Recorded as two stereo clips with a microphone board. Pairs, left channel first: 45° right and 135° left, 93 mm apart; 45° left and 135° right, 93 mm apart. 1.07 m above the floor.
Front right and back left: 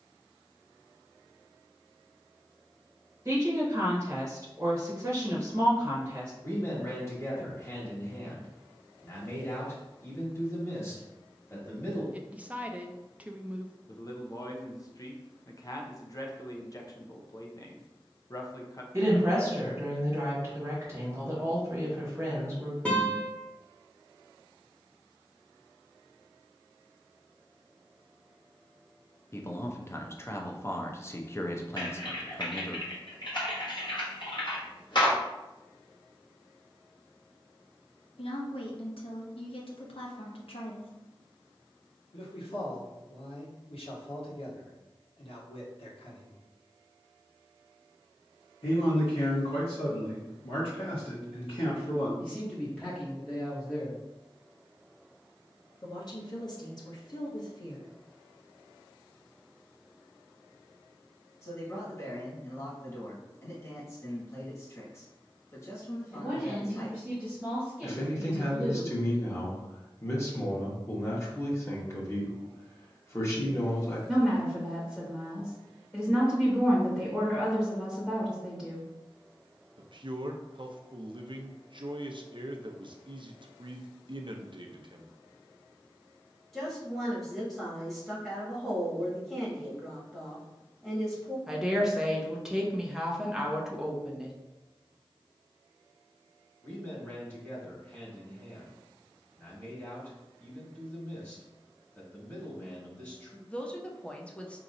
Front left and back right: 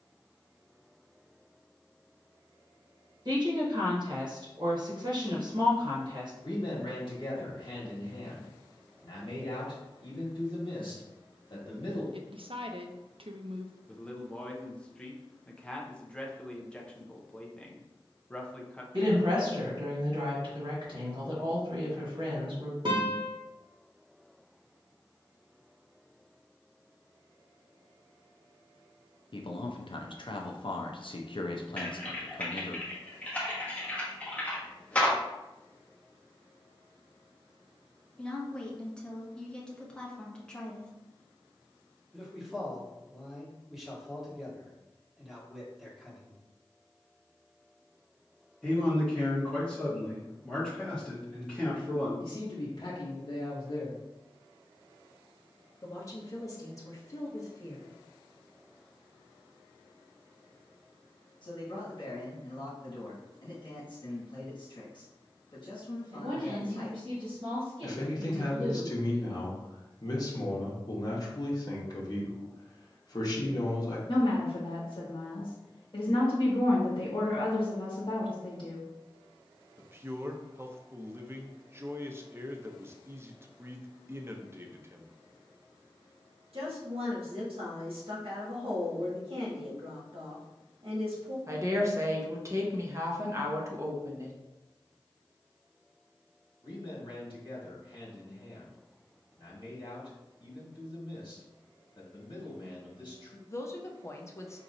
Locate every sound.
3.2 s a woman speaking: 165° right, 1.1 m
6.4 s a man speaking: 15° left, 1.4 m
12.1 s a woman speaking: 150° right, 0.5 m
13.9 s a man speaking: 30° right, 0.7 m
18.9 s a woman speaking: 155° right, 1.3 m
22.9 s a guitar: 120° right, 1.2 m
29.3 s a man speaking: 15° left, 0.6 m
31.8 s typing on a keyboard: 30° right, 1.2 m
38.2 s a woman speaking: 35° right, 1.0 m
42.1 s a man speaking: 50° right, 1.3 m
48.6 s a man speaking: 45° right, 1.2 m
52.2 s a man speaking: 35° left, 0.9 m
55.8 s a woman speaking: 10° right, 1.0 m
61.4 s a man speaking: 15° left, 1.7 m
66.1 s a woman speaking: 140° right, 1.7 m
67.8 s a man speaking: 10° left, 1.2 m
74.1 s a woman speaking: 40° left, 1.0 m
79.8 s a man speaking: 160° left, 0.6 m
86.5 s a woman speaking: 135° right, 1.9 m
91.5 s a woman speaking: 145° right, 0.8 m
96.6 s a man speaking: 15° left, 1.5 m
103.5 s a woman speaking: 20° left, 0.5 m